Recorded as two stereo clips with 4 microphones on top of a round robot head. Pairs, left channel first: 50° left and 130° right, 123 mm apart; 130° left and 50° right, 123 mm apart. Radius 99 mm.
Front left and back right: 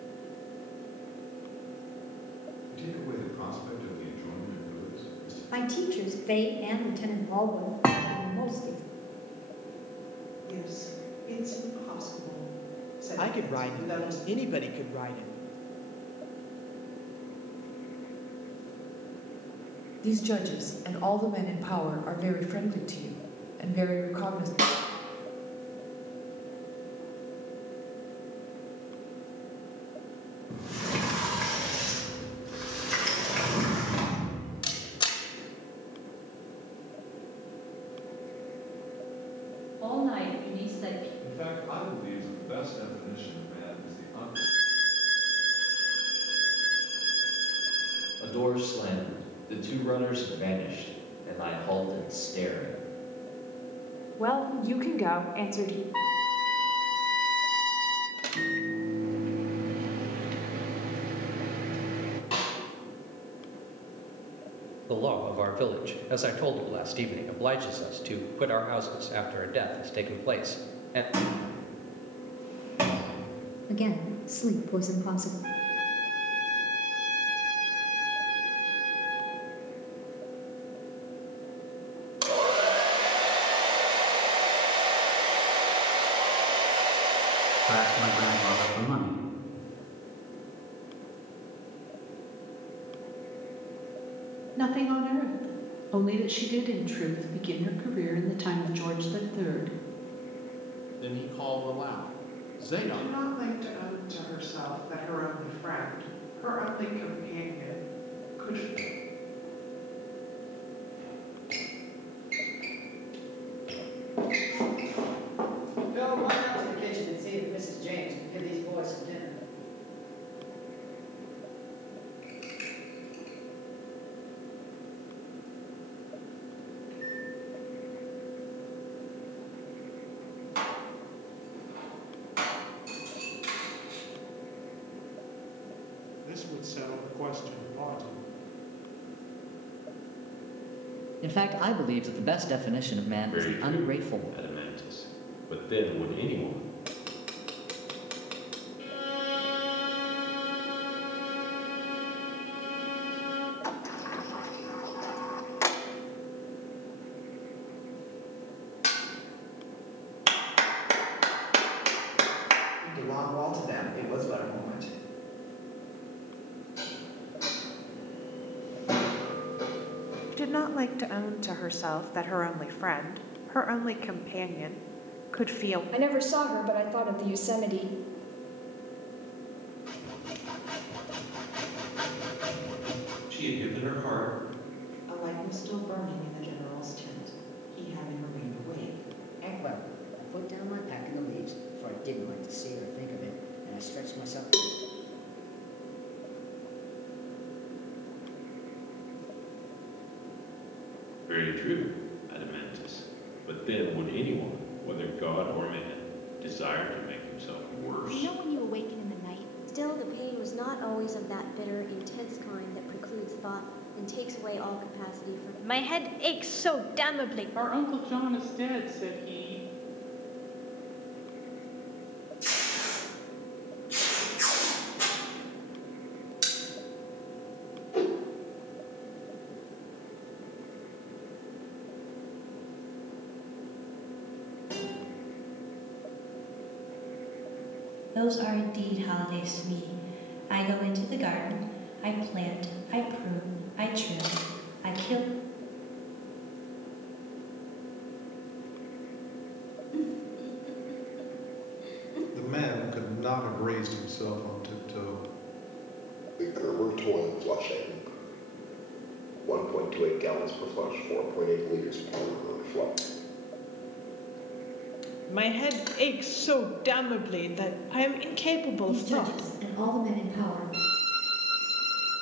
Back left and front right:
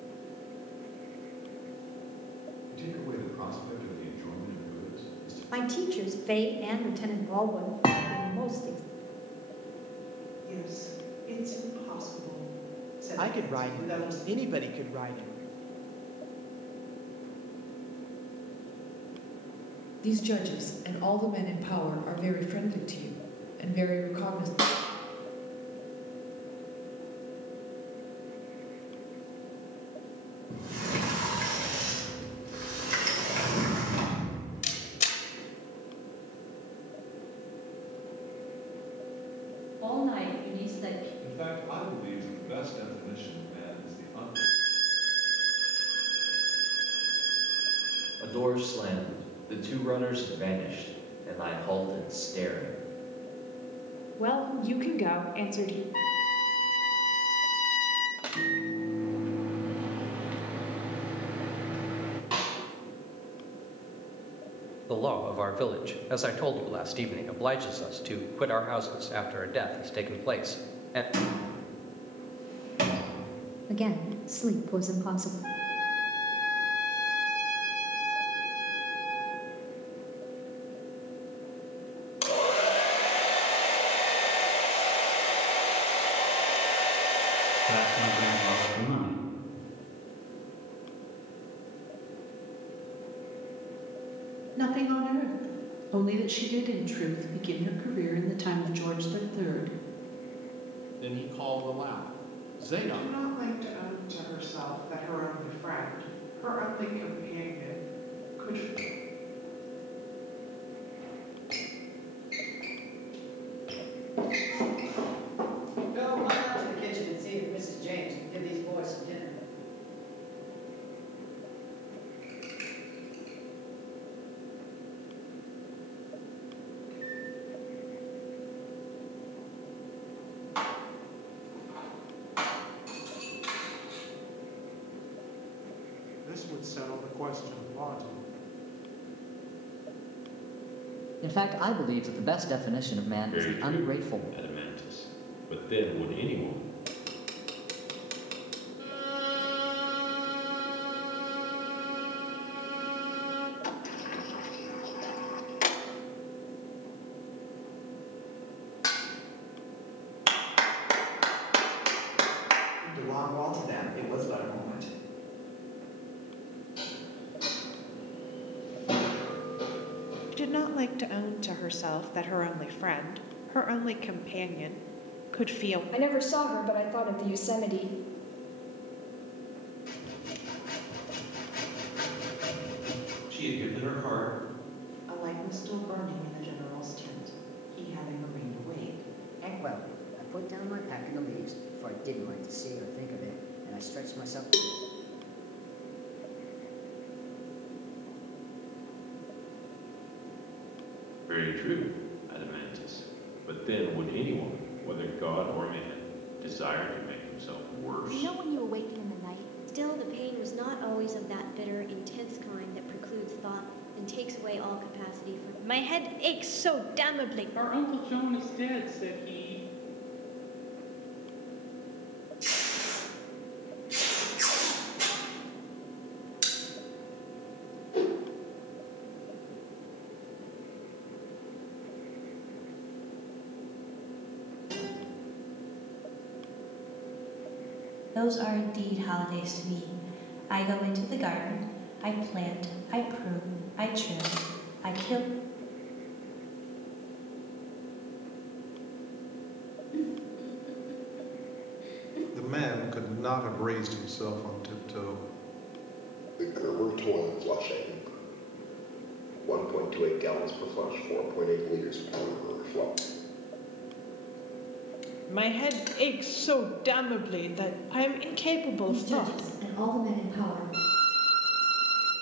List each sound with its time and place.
2.7 s a man speaking: 5° left, 4.5 m
5.5 s a woman speaking: 45° left, 1.5 m
7.8 s a thud: 120° left, 0.9 m
10.5 s a woman speaking: 15° right, 4.5 m
13.2 s a man speaking: 5° left, 0.5 m
20.0 s a woman speaking: 120° left, 1.1 m
24.6 s a snare drum: 110° right, 3.5 m
30.5 s a sliding door: 40° right, 2.5 m
34.6 s a camera shutter: 105° left, 1.4 m
39.8 s a woman speaking: 50° right, 3.5 m
41.2 s a man speaking: 30° right, 3 m
44.4 s a violin: 55° right, 0.7 m
48.2 s a man speaking: 20° left, 2 m
54.2 s a woman speaking: 120° left, 0.9 m
55.9 s a trumpet: 130° left, 0.9 m
58.2 s a microwave: 130° right, 0.6 m
62.3 s a snare drum: 5° left, 3 m
64.9 s a man speaking: 135° right, 1.0 m
71.1 s a door slam: 60° right, 1.6 m
73.7 s a woman speaking: 35° left, 1.0 m
75.4 s a trumpet: 120° right, 1.3 m
82.2 s a hair dryer: 175° left, 0.8 m
87.7 s a man speaking: 110° left, 1.5 m
94.6 s a woman speaking: 50° right, 1.8 m
101.0 s a man speaking: straight ahead, 1.3 m
102.9 s a woman speaking: 15° right, 5 m
108.8 s a squeak: 110° right, 2 m
114.2 s running footsteps: 55° right, 2 m; by 116.7 s 50° right, 4.5 m
115.9 s a man speaking: 35° right, 4 m
122.2 s a rattle: 15° left, 3 m
126.9 s a microwave: 105° right, 3.5 m
130.6 s dishes clattering: 125° right, 1.7 m
136.2 s a man speaking: 115° right, 1.1 m
141.2 s a man speaking: 110° right, 0.6 m
143.3 s a man speaking: 105° left, 1.3 m
146.9 s ticking: 50° right, 0.6 m
148.8 s a violin: 15° left, 0.9 m
153.6 s a sliding door: 120° left, 0.5 m
158.8 s dishes clattering: 75° left, 0.5 m
160.3 s a clap: 95° right, 1.1 m
162.8 s a woman speaking: 5° right, 5 m
166.8 s dishes clattering: 105° left, 0.7 m
170.3 s a woman speaking: 120° left, 0.6 m
175.9 s a woman speaking: straight behind, 0.8 m
179.9 s sawing: 130° left, 0.6 m
183.3 s a man speaking: 95° right, 3.5 m
185.1 s a woman speaking: 10° left, 2.5 m
189.6 s a man speaking: 20° left, 1.0 m
194.5 s a cowbell: 120° left, 0.9 m
201.3 s a man speaking: 15° left, 1.5 m
208.1 s a woman speaking: 20° left, 0.6 m
209.7 s a woman speaking: 20° right, 0.8 m
215.6 s a woman speaking: 35° right, 0.6 m
217.6 s a woman speaking: 140° left, 0.5 m
222.4 s tape being pulled: 25° right, 4.5 m
226.4 s a pop: 70° right, 1.9 m
227.9 s a whoosh: 90° left, 1.3 m
234.7 s a guitar: 25° right, 3.5 m
238.2 s a woman speaking: 115° right, 1.8 m
244.2 s cutlery clinking: 55° left, 0.5 m
249.9 s a giggle: 110° left, 1.4 m
252.3 s a man speaking: 40° left, 1.4 m
256.4 s a toilet flushing: 80° left, 1.3 m
263.0 s a pop: 105° left, 0.9 m
265.3 s a woman speaking: 85° left, 0.7 m
268.9 s a woman speaking: 110° right, 3.5 m
270.7 s a violin: 90° right, 1.6 m